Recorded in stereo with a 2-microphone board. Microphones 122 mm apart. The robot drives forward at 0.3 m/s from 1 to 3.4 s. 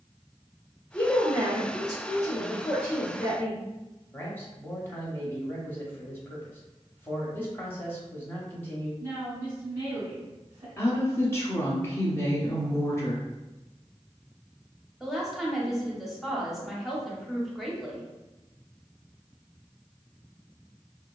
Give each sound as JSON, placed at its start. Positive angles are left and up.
{"t": 0.9, "sound": "a woman speaking", "side_deg": 10, "distance_m": 0.9}
{"t": 4.1, "sound": "a man speaking", "side_deg": 20, "distance_m": 0.7}
{"t": 9.0, "sound": "a woman speaking", "side_deg": -25, "distance_m": 0.9}
{"t": 10.8, "sound": "a woman speaking", "side_deg": 25, "distance_m": 0.8}
{"t": 15.0, "sound": "a woman speaking", "side_deg": 0, "distance_m": 0.7}